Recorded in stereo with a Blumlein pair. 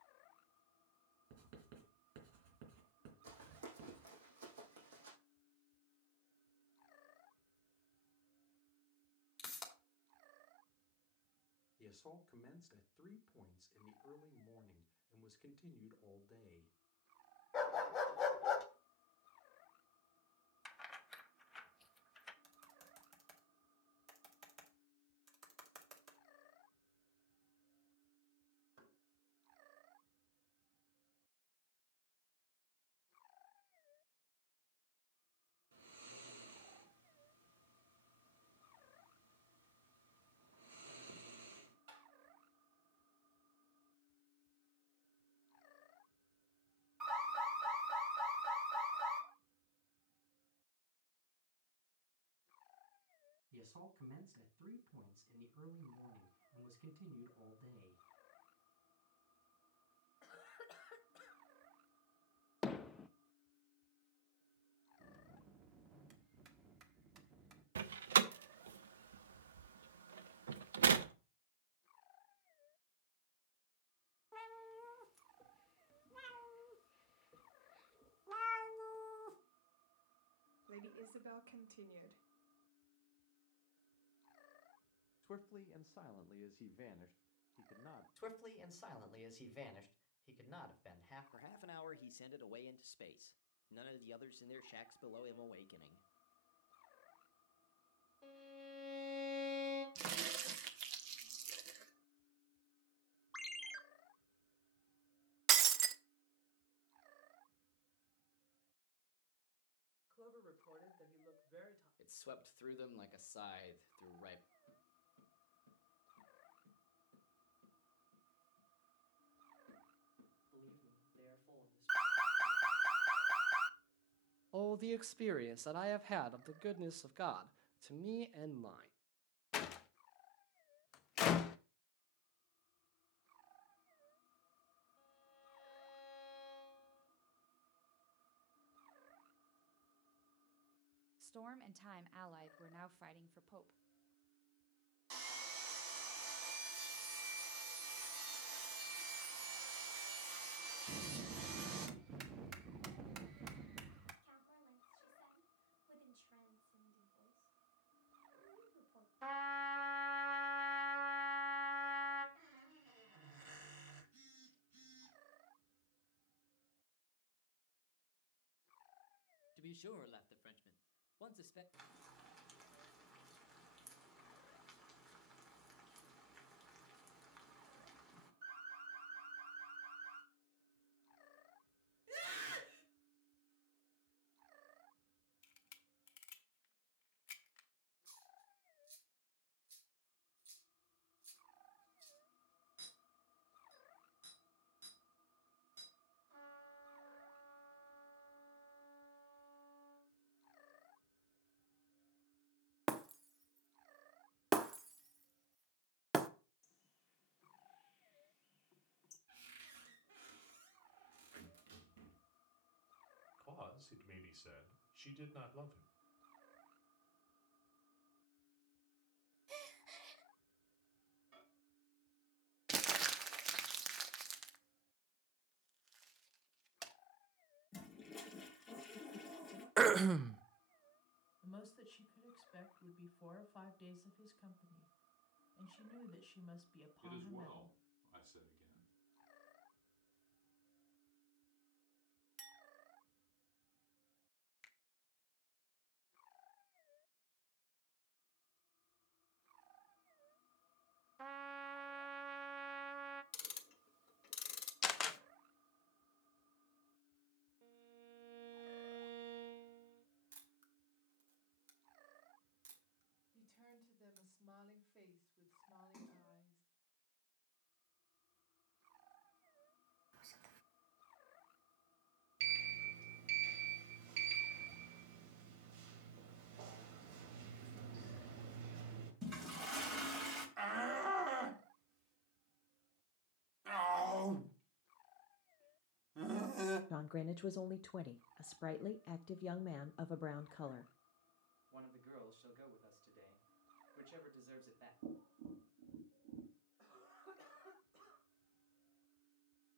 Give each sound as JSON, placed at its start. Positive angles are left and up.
{"t": 1.3, "sound": "writing", "azimuth_deg": -50, "distance_m": 3.0}
{"t": 3.2, "sound": "running footsteps", "azimuth_deg": -60, "distance_m": 3.0}
{"t": 9.4, "sound": "a pop", "azimuth_deg": 10, "distance_m": 3.0}
{"t": 11.8, "sound": "a man speaking", "azimuth_deg": 10, "distance_m": 3.0}
{"t": 17.5, "sound": "a dog barking", "azimuth_deg": 20, "distance_m": 2.5}
{"t": 20.6, "sound": "keys jangling", "azimuth_deg": 10, "distance_m": 0.9}
{"t": 22.4, "sound": "typing on a keyboard", "azimuth_deg": -20, "distance_m": 2.0}
{"t": 28.8, "sound": "knocking", "azimuth_deg": -50, "distance_m": 7.0}
{"t": 35.7, "sound": "snoring", "azimuth_deg": -70, "distance_m": 1.9}
{"t": 41.9, "sound": "tapping", "azimuth_deg": -55, "distance_m": 6.5}
{"t": 47.0, "sound": "an alarm", "azimuth_deg": -10, "distance_m": 5.0}
{"t": 53.5, "sound": "a man speaking", "azimuth_deg": -55, "distance_m": 7.0}
{"t": 60.2, "sound": "a cough", "azimuth_deg": 35, "distance_m": 1.7}
{"t": 62.6, "sound": "hammering", "azimuth_deg": 15, "distance_m": 0.6}
{"t": 65.0, "sound": "a bell", "azimuth_deg": -25, "distance_m": 1.5}
{"t": 67.8, "sound": "a door slam", "azimuth_deg": -65, "distance_m": 0.7}
{"t": 74.3, "sound": "a cat meowing", "azimuth_deg": -5, "distance_m": 1.6}
{"t": 80.7, "sound": "a woman speaking", "azimuth_deg": -65, "distance_m": 1.4}
{"t": 85.2, "sound": "a man speaking", "azimuth_deg": 40, "distance_m": 0.6}
{"t": 88.2, "sound": "a man speaking", "azimuth_deg": 15, "distance_m": 3.5}
{"t": 91.3, "sound": "a man speaking", "azimuth_deg": 65, "distance_m": 0.5}
{"t": 98.2, "sound": "a violin", "azimuth_deg": -5, "distance_m": 3.5}
{"t": 100.0, "sound": "a crack", "azimuth_deg": -40, "distance_m": 1.2}
{"t": 103.3, "sound": "a ringtone", "azimuth_deg": -5, "distance_m": 0.7}
{"t": 105.5, "sound": "breaking glass", "azimuth_deg": -30, "distance_m": 0.6}
{"t": 110.1, "sound": "a woman speaking", "azimuth_deg": -25, "distance_m": 4.0}
{"t": 112.0, "sound": "a man speaking", "azimuth_deg": 55, "distance_m": 1.0}
{"t": 114.7, "sound": "footsteps", "azimuth_deg": -55, "distance_m": 6.0}
{"t": 120.5, "sound": "a man speaking", "azimuth_deg": -50, "distance_m": 6.5}
{"t": 121.9, "sound": "an alarm", "azimuth_deg": -5, "distance_m": 0.6}
{"t": 124.5, "sound": "a man speaking", "azimuth_deg": -40, "distance_m": 0.7}
{"t": 129.5, "sound": "a door slam", "azimuth_deg": 35, "distance_m": 0.6}
{"t": 135.0, "sound": "a violin", "azimuth_deg": 20, "distance_m": 2.5}
{"t": 141.2, "sound": "a woman speaking", "azimuth_deg": -25, "distance_m": 0.8}
{"t": 145.1, "sound": "sawing", "azimuth_deg": -45, "distance_m": 3.5}
{"t": 150.9, "sound": "a bell", "azimuth_deg": -30, "distance_m": 1.3}
{"t": 154.2, "sound": "a woman speaking", "azimuth_deg": -55, "distance_m": 5.5}
{"t": 159.2, "sound": "a trumpet", "azimuth_deg": -10, "distance_m": 2.5}
{"t": 162.3, "sound": "a squeak", "azimuth_deg": -40, "distance_m": 6.5}
{"t": 164.1, "sound": "a phone buzzing", "azimuth_deg": -50, "distance_m": 7.0}
{"t": 169.6, "sound": "a man speaking", "azimuth_deg": 55, "distance_m": 0.8}
{"t": 171.7, "sound": "frying", "azimuth_deg": -15, "distance_m": 1.8}
{"t": 178.4, "sound": "an alarm", "azimuth_deg": -55, "distance_m": 6.5}
{"t": 182.1, "sound": "a scream", "azimuth_deg": -55, "distance_m": 5.0}
{"t": 185.4, "sound": "a camera shutter", "azimuth_deg": 50, "distance_m": 1.1}
{"t": 188.1, "sound": "a dropped coin", "azimuth_deg": -60, "distance_m": 3.5}
{"t": 192.8, "sound": "a clink", "azimuth_deg": -65, "distance_m": 4.5}
{"t": 196.3, "sound": "a trumpet", "azimuth_deg": -50, "distance_m": 7.0}
{"t": 202.9, "sound": "breaking glass", "azimuth_deg": -15, "distance_m": 0.9}
{"t": 206.6, "sound": "a bird", "azimuth_deg": 30, "distance_m": 1.3}
{"t": 209.3, "sound": "a cupboard door", "azimuth_deg": -60, "distance_m": 1.8}
{"t": 213.4, "sound": "a man speaking", "azimuth_deg": -10, "distance_m": 4.5}
{"t": 219.5, "sound": "a gasp", "azimuth_deg": -25, "distance_m": 0.9}
{"t": 221.3, "sound": "a microwave", "azimuth_deg": -40, "distance_m": 6.5}
{"t": 222.7, "sound": "crumpling", "azimuth_deg": -20, "distance_m": 1.0}
{"t": 227.7, "sound": "a toilet flushing", "azimuth_deg": 20, "distance_m": 4.0}
{"t": 229.8, "sound": "throat clearing", "azimuth_deg": -15, "distance_m": 0.6}
{"t": 231.4, "sound": "a woman speaking", "azimuth_deg": 15, "distance_m": 3.5}
{"t": 237.0, "sound": "a man speaking", "azimuth_deg": -50, "distance_m": 7.0}
{"t": 242.4, "sound": "a clink", "azimuth_deg": -20, "distance_m": 1.6}
{"t": 244.6, "sound": "a finger snap", "azimuth_deg": 20, "distance_m": 1.4}
{"t": 251.2, "sound": "a trumpet", "azimuth_deg": -15, "distance_m": 0.7}
{"t": 253.3, "sound": "ticking", "azimuth_deg": 40, "distance_m": 1.2}
{"t": 254.8, "sound": "a camera shutter", "azimuth_deg": 20, "distance_m": 0.9}
{"t": 257.6, "sound": "a violin", "azimuth_deg": -55, "distance_m": 0.5}
{"t": 260.3, "sound": "a camera shutter", "azimuth_deg": -60, "distance_m": 1.6}
{"t": 263.3, "sound": "a woman speaking", "azimuth_deg": -10, "distance_m": 4.5}
{"t": 265.9, "sound": "a splash", "azimuth_deg": -5, "distance_m": 4.0}
{"t": 270.1, "sound": "whispering", "azimuth_deg": -45, "distance_m": 0.7}
{"t": 272.4, "sound": "a sliding door", "azimuth_deg": -50, "distance_m": 2.5}
{"t": 279.2, "sound": "a toilet flushing", "azimuth_deg": -20, "distance_m": 3.0}
{"t": 280.6, "sound": "a shout", "azimuth_deg": -30, "distance_m": 2.5}
{"t": 286.9, "sound": "a woman speaking", "azimuth_deg": 35, "distance_m": 0.6}
{"t": 291.7, "sound": "a man speaking", "azimuth_deg": -50, "distance_m": 6.5}
{"t": 295.0, "sound": "tapping", "azimuth_deg": -55, "distance_m": 2.0}
{"t": 296.8, "sound": "a cough", "azimuth_deg": -40, "distance_m": 5.0}